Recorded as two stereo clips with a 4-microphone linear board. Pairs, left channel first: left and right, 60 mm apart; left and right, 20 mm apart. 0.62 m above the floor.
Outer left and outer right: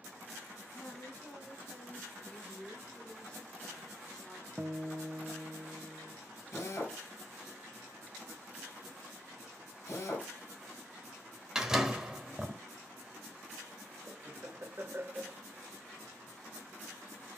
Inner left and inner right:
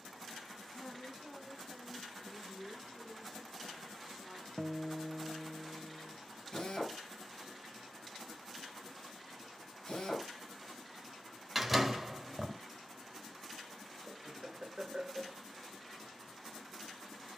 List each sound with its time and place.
0.7 s a woman speaking: 35° left (ahead or behind), 8.5 m
2.2 s a woman speaking: 15° left (ahead or behind), 2.5 m
4.6 s a guitar: 25° right (ahead or behind), 0.6 m
6.5 s a drill: 45° left (ahead or behind), 4.5 m
11.6 s a door slam: 10° right (ahead or behind), 1.4 m
14.1 s laughter: 40° right (ahead or behind), 0.6 m